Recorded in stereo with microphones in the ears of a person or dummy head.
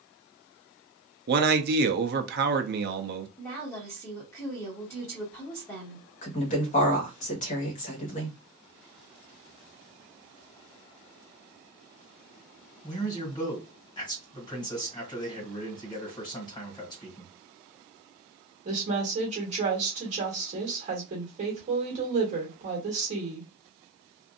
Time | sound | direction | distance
1.3 | a man speaking | 50° right (ahead or behind) | 0.6 m
3.4 | a woman speaking | 15° left (ahead or behind) | 1.4 m
6.2 | a woman speaking | 35° left (ahead or behind) | 1.3 m
12.8 | a man speaking | 20° left (ahead or behind) | 1.8 m
18.6 | a woman speaking | 40° right (ahead or behind) | 1.4 m